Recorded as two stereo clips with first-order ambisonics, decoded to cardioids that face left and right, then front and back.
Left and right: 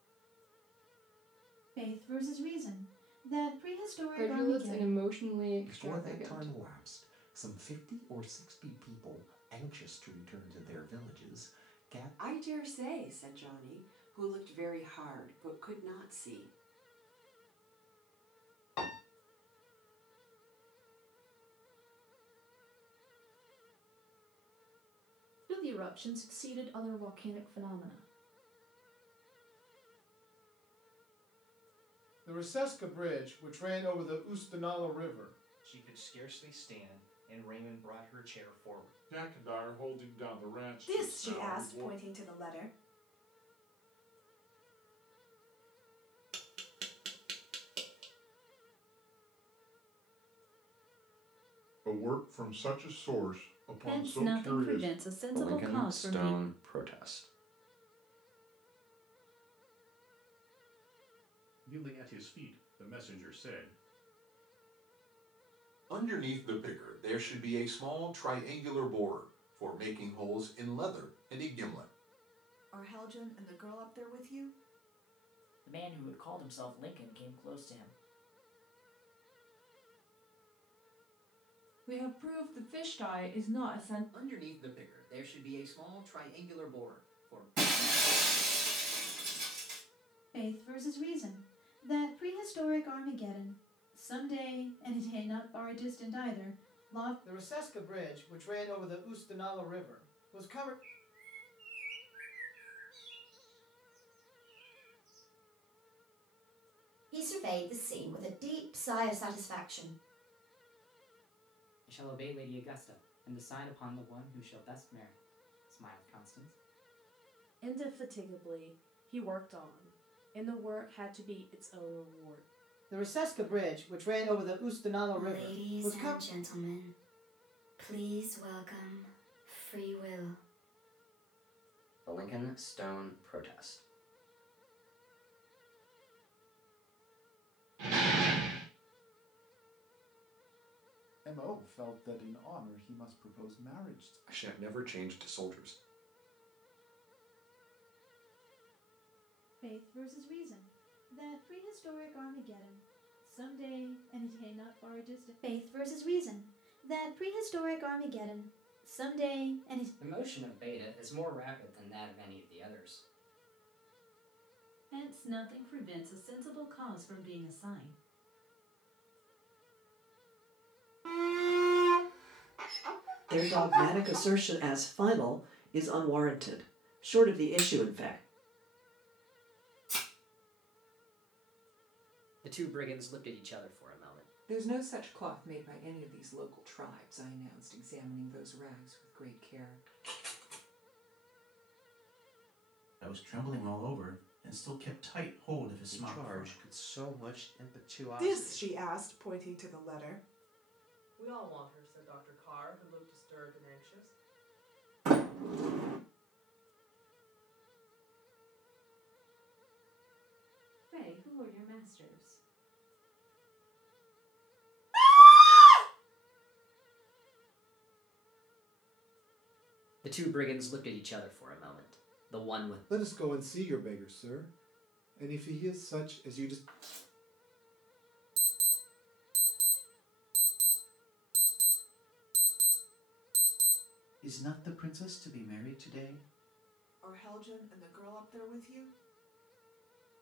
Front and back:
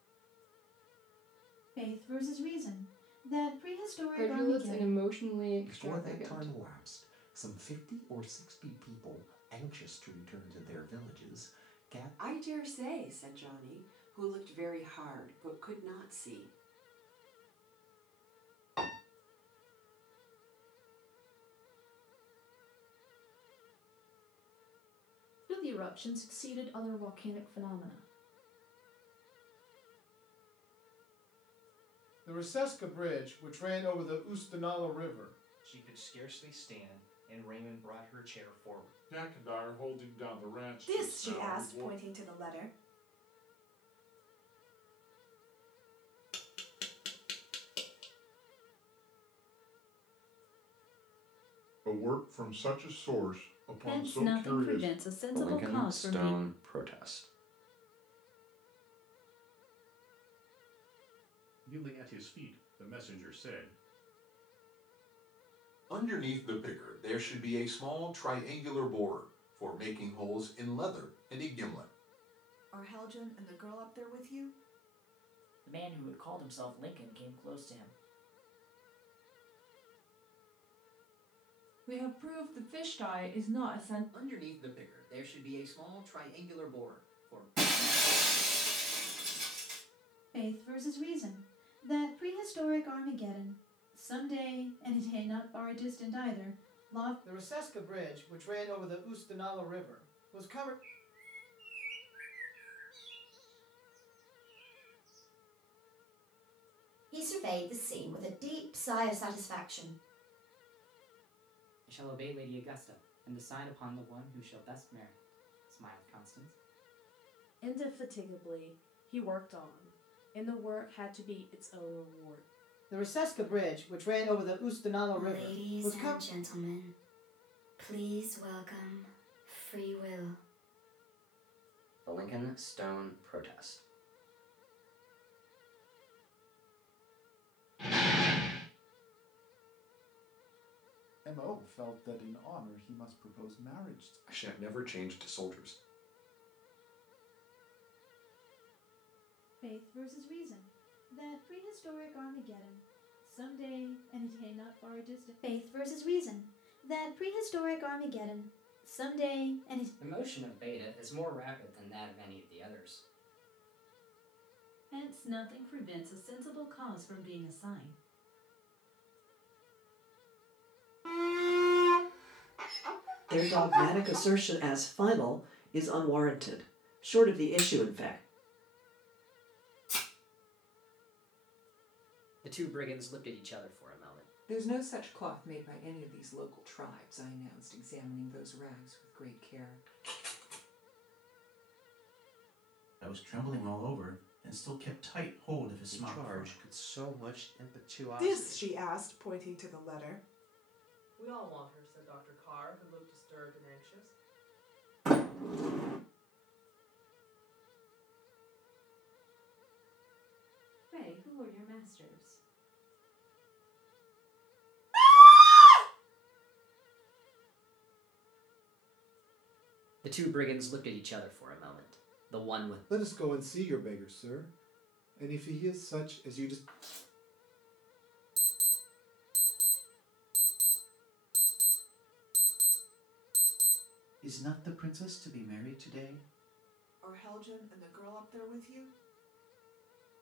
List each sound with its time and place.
1.8 s a woman speaking: 60° right, 1.4 m
4.2 s a woman speaking: 115° right, 0.9 m
5.7 s a man speaking: 120° right, 1.0 m
12.2 s a woman speaking: 125° right, 1.4 m
18.8 s a piano: 90° left, 0.9 m
25.5 s a woman speaking: 45° right, 1.1 m
32.3 s a man speaking: 25° left, 0.9 m
35.6 s a man speaking: 120° right, 1.5 m
39.1 s a man speaking: 60° right, 1.4 m
40.9 s a woman speaking: 170° left, 1.0 m
46.3 s tapping: 40° right, 0.6 m
51.9 s a man speaking: 150° right, 1.3 m
53.9 s a woman speaking: 25° right, 0.5 m
55.3 s a man speaking: 130° right, 0.6 m
61.7 s a man speaking: 140° right, 0.7 m
65.9 s a man speaking: 80° right, 1.2 m
72.7 s a woman speaking: 135° right, 0.7 m
75.7 s a man speaking: 120° left, 0.9 m
81.9 s a woman speaking: 155° right, 1.0 m
84.1 s a man speaking: 130° right, 1.4 m
87.6 s breaking glass: 125° right, 1.8 m
90.3 s a woman speaking: 105° left, 1.1 m
97.2 s a man speaking: 135° left, 1.0 m
100.8 s a bird: 120° right, 0.9 m
107.1 s a woman speaking: 130° right, 1.6 m
111.9 s a man speaking: 150° left, 1.2 m
117.6 s a woman speaking: 35° right, 0.9 m
122.9 s a man speaking: 35° right, 1.0 m
125.2 s a woman speaking: 130° right, 1.6 m
132.1 s a man speaking: 155° left, 1.3 m
137.8 s a door slam: 80° right, 1.1 m
141.2 s a man speaking: 30° left, 0.7 m
144.3 s a man speaking: 60° right, 0.8 m
149.6 s a woman speaking: 30° right, 1.0 m
155.4 s a woman speaking: 35° right, 0.6 m
160.0 s a man speaking: 135° right, 1.5 m
164.9 s a woman speaking: 120° right, 1.8 m
171.1 s a shout: 105° right, 0.5 m
173.3 s a man speaking: 120° right, 1.0 m
177.6 s a finger snap: 105° right, 1.1 m
179.9 s a thud: 20° right, 1.1 m
182.4 s a man speaking: 75° right, 0.6 m
184.5 s a woman speaking: 40° right, 1.0 m
189.9 s tearing paper: straight ahead, 1.0 m
193.0 s a man speaking: 125° right, 1.8 m
195.9 s a man speaking: 165° right, 0.6 m
198.2 s a woman speaking: 35° right, 0.7 m
201.2 s a woman speaking: 125° right, 1.5 m
205.1 s a sliding door: 120° right, 1.0 m
210.9 s a woman speaking: 75° right, 1.0 m
214.9 s a scream: 165° right, 0.7 m
220.0 s a man speaking: 175° left, 0.6 m
222.9 s a man speaking: 125° right, 0.9 m
226.7 s footsteps: 110° right, 1.6 m
228.4 s an alarm: 120° right, 0.7 m
234.2 s a man speaking: 110° left, 1.0 m
237.0 s a woman speaking: 160° left, 1.3 m